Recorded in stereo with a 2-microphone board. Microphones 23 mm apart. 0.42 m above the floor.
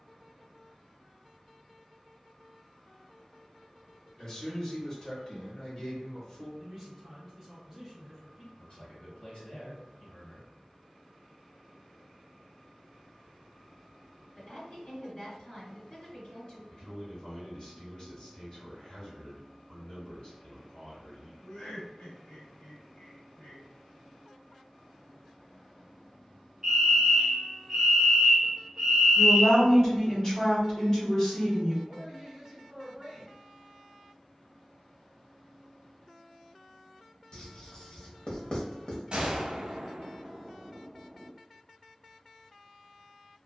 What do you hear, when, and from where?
4.2 s a man speaking: 30° left (ahead or behind), 1.3 m
6.6 s a man speaking: 10° right (ahead or behind), 1.6 m
8.6 s a man speaking: 50° left (ahead or behind), 1.6 m
14.3 s a woman speaking: 45° left (ahead or behind), 2.0 m
16.7 s a man speaking: 35° left (ahead or behind), 1.8 m
21.4 s laughter: 45° left (ahead or behind), 1.7 m
26.6 s a fire alarm: 15° right (ahead or behind), 1.7 m
29.2 s a woman speaking: 25° left (ahead or behind), 1.0 m
31.9 s a woman speaking: 25° right (ahead or behind), 1.2 m
37.3 s writing: 45° left (ahead or behind), 0.7 m
39.1 s a gunshot: 55° right (ahead or behind), 0.6 m